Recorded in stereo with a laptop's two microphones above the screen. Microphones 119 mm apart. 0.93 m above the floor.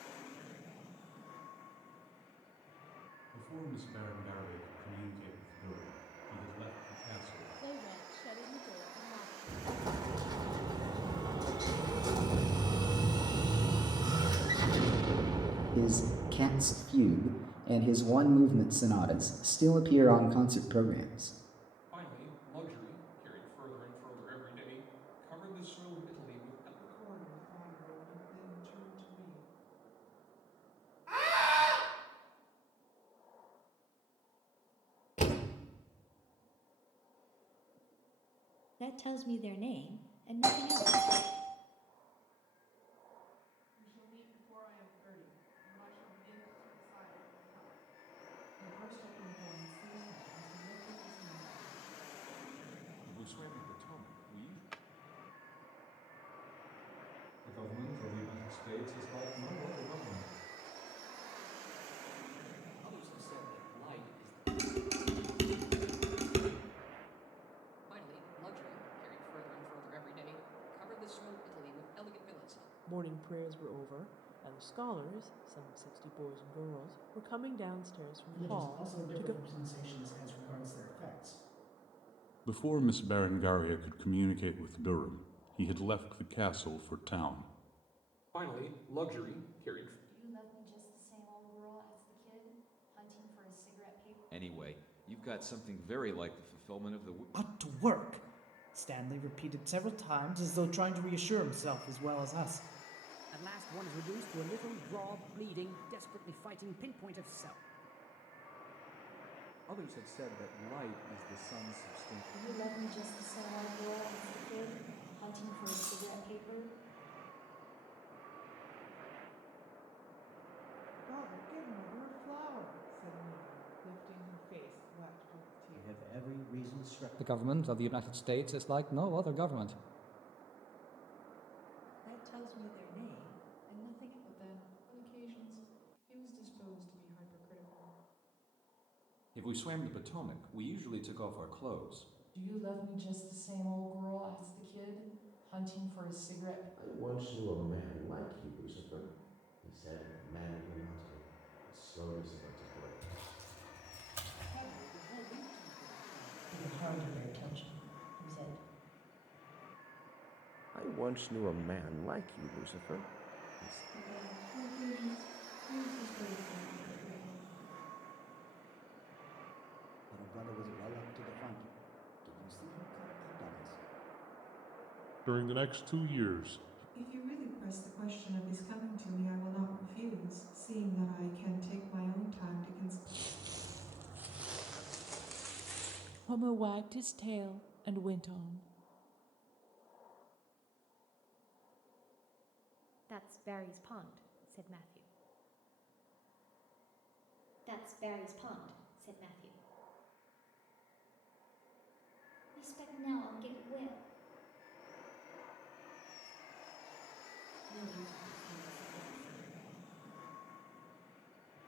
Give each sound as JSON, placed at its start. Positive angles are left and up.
{"t": 3.3, "sound": "a man speaking", "side_deg": -50, "distance_m": 5.0}
{"t": 7.6, "sound": "a woman speaking", "side_deg": 35, "distance_m": 0.9}
{"t": 9.5, "sound": "an explosion", "side_deg": -35, "distance_m": 1.2}
{"t": 15.8, "sound": "a man speaking", "side_deg": -40, "distance_m": 1.6}
{"t": 21.9, "sound": "a man speaking", "side_deg": -15, "distance_m": 5.0}
{"t": 26.8, "sound": "a woman speaking", "side_deg": -35, "distance_m": 8.5}
{"t": 31.1, "sound": "a scream", "side_deg": -20, "distance_m": 7.5}
{"t": 35.2, "sound": "a door slam", "side_deg": 85, "distance_m": 1.6}
{"t": 38.8, "sound": "a woman speaking", "side_deg": 60, "distance_m": 1.1}
{"t": 40.4, "sound": "a doorbell", "side_deg": -20, "distance_m": 0.8}
{"t": 43.8, "sound": "a woman speaking", "side_deg": -50, "distance_m": 9.0}
{"t": 48.6, "sound": "a woman speaking", "side_deg": -30, "distance_m": 4.5}
{"t": 53.1, "sound": "a man speaking", "side_deg": 40, "distance_m": 1.3}
{"t": 54.7, "sound": "a drawer", "side_deg": 5, "distance_m": 0.6}
{"t": 57.5, "sound": "a man speaking", "side_deg": -25, "distance_m": 7.0}
{"t": 62.8, "sound": "a man speaking", "side_deg": -75, "distance_m": 3.0}
{"t": 64.5, "sound": "dishes clattering", "side_deg": -65, "distance_m": 1.4}
{"t": 67.9, "sound": "a man speaking", "side_deg": -5, "distance_m": 2.5}
{"t": 72.9, "sound": "a woman speaking", "side_deg": -35, "distance_m": 0.8}
{"t": 78.3, "sound": "a man speaking", "side_deg": -35, "distance_m": 9.5}
{"t": 82.5, "sound": "a man speaking", "side_deg": 50, "distance_m": 0.8}
{"t": 88.3, "sound": "a man speaking", "side_deg": 20, "distance_m": 2.5}
{"t": 90.1, "sound": "a woman speaking", "side_deg": -15, "distance_m": 5.0}
{"t": 94.3, "sound": "a man speaking", "side_deg": 10, "distance_m": 0.8}
{"t": 97.3, "sound": "a man speaking", "side_deg": -70, "distance_m": 0.9}
{"t": 103.3, "sound": "a man speaking", "side_deg": -20, "distance_m": 0.6}
{"t": 109.7, "sound": "a man speaking", "side_deg": -20, "distance_m": 0.8}
{"t": 112.3, "sound": "a woman speaking", "side_deg": 55, "distance_m": 2.5}
{"t": 115.7, "sound": "breaking glass", "side_deg": -15, "distance_m": 9.0}
{"t": 121.1, "sound": "a woman speaking", "side_deg": -55, "distance_m": 1.3}
{"t": 125.7, "sound": "a man speaking", "side_deg": -30, "distance_m": 1.2}
{"t": 127.2, "sound": "a man speaking", "side_deg": -45, "distance_m": 0.6}
{"t": 132.1, "sound": "a woman speaking", "side_deg": -25, "distance_m": 1.7}
{"t": 134.2, "sound": "a woman speaking", "side_deg": -5, "distance_m": 3.5}
{"t": 139.3, "sound": "a man speaking", "side_deg": -45, "distance_m": 1.6}
{"t": 142.3, "sound": "a woman speaking", "side_deg": -45, "distance_m": 6.0}
{"t": 146.8, "sound": "a man speaking", "side_deg": -45, "distance_m": 3.0}
{"t": 153.0, "sound": "sawing", "side_deg": -20, "distance_m": 2.0}
{"t": 154.5, "sound": "a woman speaking", "side_deg": 80, "distance_m": 2.0}
{"t": 156.5, "sound": "a woman speaking", "side_deg": -70, "distance_m": 5.0}
{"t": 160.8, "sound": "a man speaking", "side_deg": -15, "distance_m": 0.6}
{"t": 163.9, "sound": "a woman speaking", "side_deg": -45, "distance_m": 9.0}
{"t": 170.1, "sound": "a man speaking", "side_deg": -35, "distance_m": 2.5}
{"t": 175.3, "sound": "a man speaking", "side_deg": -40, "distance_m": 0.6}
{"t": 176.9, "sound": "a woman speaking", "side_deg": -50, "distance_m": 8.5}
{"t": 183.1, "sound": "footsteps", "side_deg": -40, "distance_m": 1.2}
{"t": 186.3, "sound": "a woman speaking", "side_deg": -45, "distance_m": 0.6}
{"t": 193.1, "sound": "a woman speaking", "side_deg": -15, "distance_m": 0.9}
{"t": 197.7, "sound": "a woman speaking", "side_deg": -75, "distance_m": 3.0}
{"t": 202.6, "sound": "a woman speaking", "side_deg": 60, "distance_m": 3.0}
{"t": 207.7, "sound": "a woman speaking", "side_deg": -35, "distance_m": 7.5}